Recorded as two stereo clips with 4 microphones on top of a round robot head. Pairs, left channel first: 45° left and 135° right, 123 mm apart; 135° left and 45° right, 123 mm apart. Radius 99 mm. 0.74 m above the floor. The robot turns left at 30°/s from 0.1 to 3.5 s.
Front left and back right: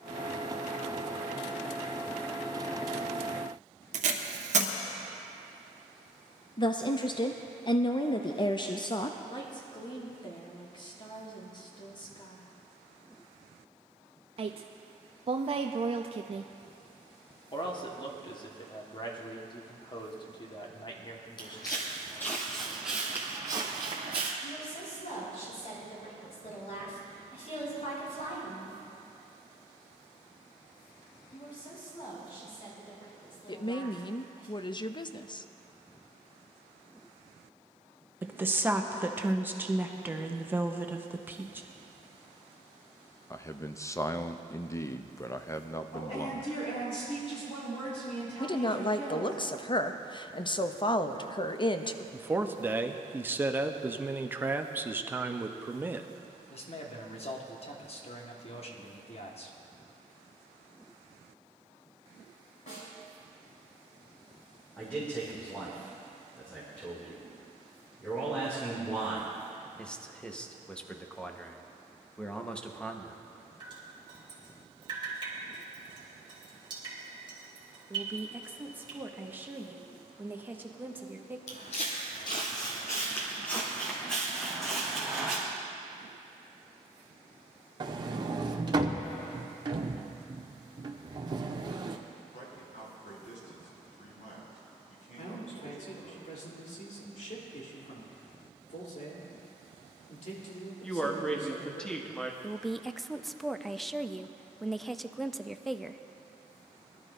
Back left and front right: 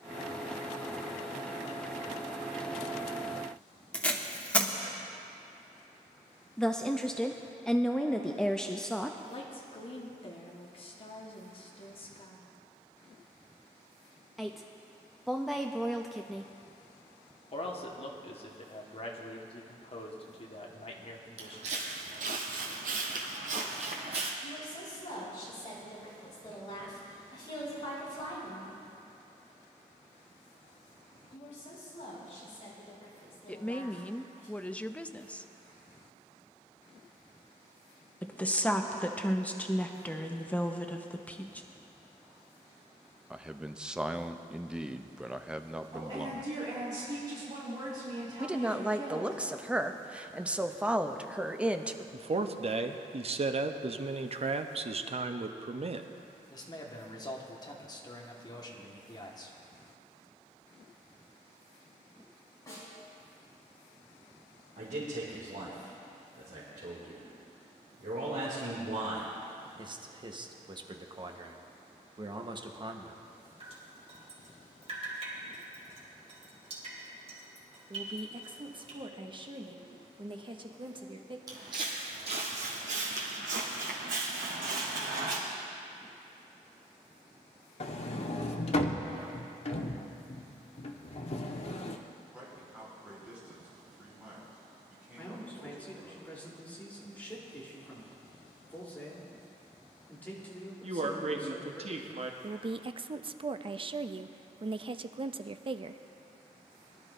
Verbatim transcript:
Thus interested, and knowing that the air she sought, lights gleamed there like stars in still sky. Eight. Bombay broiled kidney. Or else it looked as if it had gradually decomposed into that nightmare condition. You are so slow, she said with a reckless little laugh. I feel as if I could fly now. You are so slow, she said with a reckless little laugh. It may mean, what is your business? Like the sap that turns to nectar in the velvet of the peach. I have been silent indeed, but I have not been blind. Oh, dear Anne, speak just one word to me and tell me. We did not like the looks of her, and so followed her into. The fourth day, he set up as many traps as time would permit. This may have been a result of the tempest stirring up the ocean beneath the ice. I did take his life, as I told you. You're all asking why. Hist, hist, whispered the quadroon. We're almost upon them. It will be excellent sport, I assure you, when they catch a glimpse of your victim. I almost fancy I should presently see some ship issue from full sail. You are greatly fatigued, my... It will be excellent sport, I assure you, when they catch a glimpse of your figure.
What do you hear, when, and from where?
3.9 s tape being pulled: 145° right, 1.1 m
6.6 s a woman speaking: 50° left, 0.6 m
9.3 s a woman speaking: 95° left, 1.4 m
14.4 s a woman speaking: 135° right, 0.6 m
17.5 s a man speaking: 95° left, 1.6 m
21.4 s footsteps: 10° right, 1.6 m; by 24.3 s 90° right, 1.6 m
24.4 s a woman speaking: 80° left, 5.5 m
31.3 s a woman speaking: 95° left, 4.5 m
33.5 s a woman speaking: 60° left, 0.6 m
38.2 s a woman speaking: 170° right, 1.0 m
43.3 s a man speaking: 25° left, 0.6 m
45.9 s a woman speaking: 5° left, 5 m
48.4 s a woman speaking: 30° left, 0.7 m
52.1 s a man speaking: 65° right, 0.8 m
56.5 s a man speaking: 75° left, 1.7 m
62.7 s a snare drum: 70° left, 5 m
64.8 s a man speaking: 35° right, 2.5 m
69.8 s a man speaking: 30° right, 1.2 m
73.6 s dripping: 85° right, 3 m
77.9 s a woman speaking: 65° right, 1.4 m
81.5 s footsteps: 15° left, 1.4 m; by 85.4 s 45° right, 3 m
87.8 s a sliding door: 170° left, 0.7 m
92.3 s a man speaking: 30° left, 5 m
95.2 s a man speaking: 55° left, 3.5 m
100.8 s a woman speaking: 35° right, 1.2 m
102.4 s a woman speaking: 40° right, 0.6 m